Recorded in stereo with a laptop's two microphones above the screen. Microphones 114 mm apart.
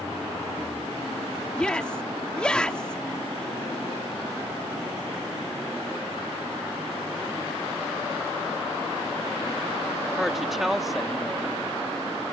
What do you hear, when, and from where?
1.6 s a shout: 10° left (ahead or behind)
10.2 s a woman speaking: centre (ahead or behind)